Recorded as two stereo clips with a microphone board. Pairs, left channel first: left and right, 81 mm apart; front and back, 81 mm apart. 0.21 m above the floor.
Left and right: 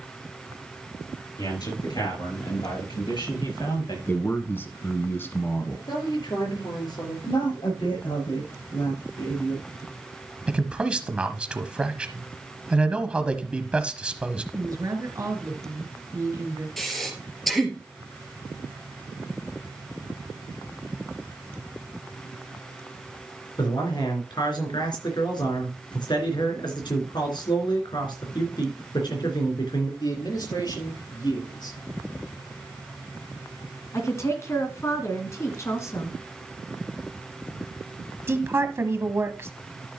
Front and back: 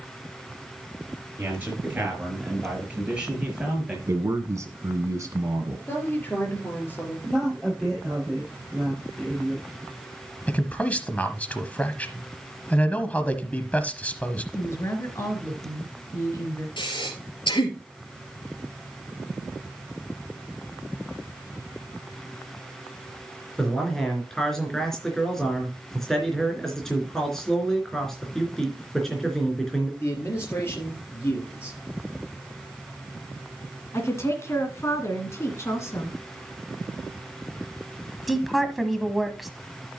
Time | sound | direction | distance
1.4 | a man speaking | 115° left | 4.5 m
4.1 | a man speaking | 145° left | 1.6 m
5.9 | a woman speaking | 65° left | 4 m
7.2 | a woman speaking | 80° left | 6 m
10.5 | a man speaking | 40° right | 1.1 m
14.5 | a woman speaking | 50° right | 4 m
16.8 | breathing | straight ahead | 3 m
23.6 | a man speaking | 85° left | 3 m
30.0 | a man speaking | 60° left | 4 m
33.9 | a woman speaking | 45° left | 2 m
38.3 | a woman speaking | 90° right | 1.2 m